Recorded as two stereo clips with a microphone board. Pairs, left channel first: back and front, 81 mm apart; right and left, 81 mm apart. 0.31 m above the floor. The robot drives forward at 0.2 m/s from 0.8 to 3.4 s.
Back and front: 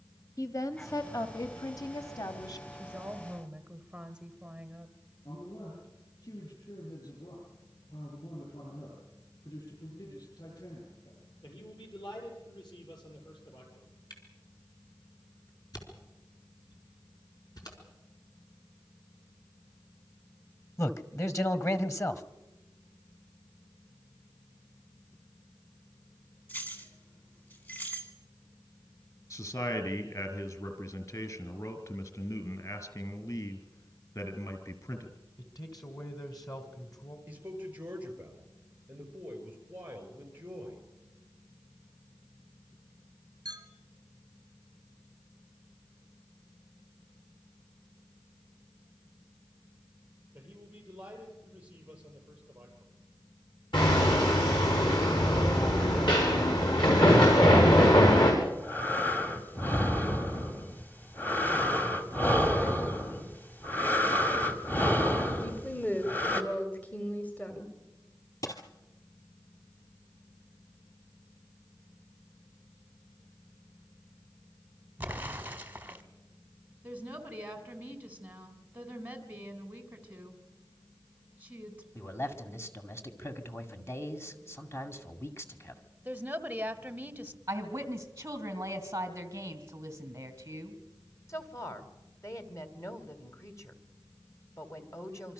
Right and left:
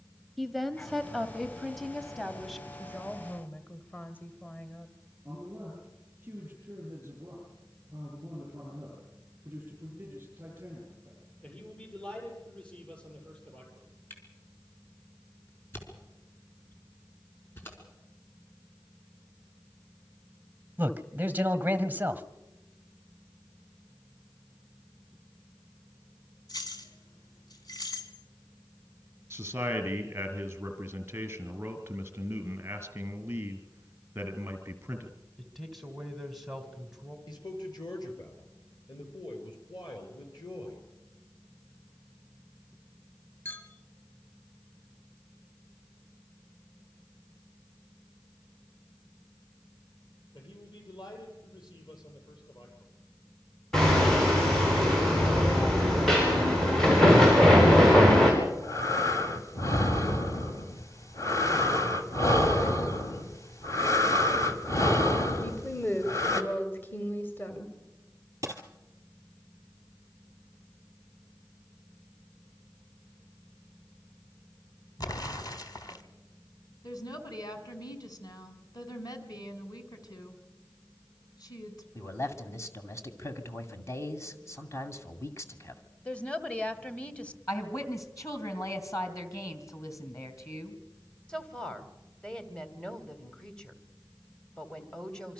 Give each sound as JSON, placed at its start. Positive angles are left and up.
{"t": 0.4, "sound": "a woman speaking", "azimuth_deg": 180, "distance_m": 1.6}
{"t": 2.7, "sound": "a woman speaking", "azimuth_deg": -55, "distance_m": 1.5}
{"t": 5.2, "sound": "a man speaking", "azimuth_deg": 155, "distance_m": 9.5}
{"t": 11.4, "sound": "a man speaking", "azimuth_deg": -165, "distance_m": 9.0}
{"t": 14.1, "sound": "a camera shutter", "azimuth_deg": -150, "distance_m": 4.5}
{"t": 20.8, "sound": "a man speaking", "azimuth_deg": 150, "distance_m": 1.3}
{"t": 26.5, "sound": "keys jangling", "azimuth_deg": -115, "distance_m": 2.0}
{"t": 29.3, "sound": "a man speaking", "azimuth_deg": 145, "distance_m": 3.0}
{"t": 35.4, "sound": "a man speaking", "azimuth_deg": 180, "distance_m": 2.0}
{"t": 37.3, "sound": "a man speaking", "azimuth_deg": -65, "distance_m": 5.5}
{"t": 43.5, "sound": "a clink", "azimuth_deg": -30, "distance_m": 2.5}
{"t": 50.3, "sound": "a man speaking", "azimuth_deg": -70, "distance_m": 8.0}
{"t": 53.7, "sound": "hammering", "azimuth_deg": -175, "distance_m": 8.0}
{"t": 58.4, "sound": "breathing", "azimuth_deg": -120, "distance_m": 2.0}
{"t": 65.4, "sound": "a woman speaking", "azimuth_deg": -130, "distance_m": 1.7}
{"t": 68.4, "sound": "a dropped coin", "azimuth_deg": 140, "distance_m": 2.5}
{"t": 75.0, "sound": "an explosion", "azimuth_deg": -65, "distance_m": 1.6}
{"t": 76.8, "sound": "a woman speaking", "azimuth_deg": -65, "distance_m": 3.0}
{"t": 82.0, "sound": "a man speaking", "azimuth_deg": -135, "distance_m": 2.0}
{"t": 86.0, "sound": "a woman speaking", "azimuth_deg": -40, "distance_m": 1.2}
{"t": 87.5, "sound": "a woman speaking", "azimuth_deg": -50, "distance_m": 3.0}
{"t": 91.3, "sound": "a woman speaking", "azimuth_deg": -165, "distance_m": 2.0}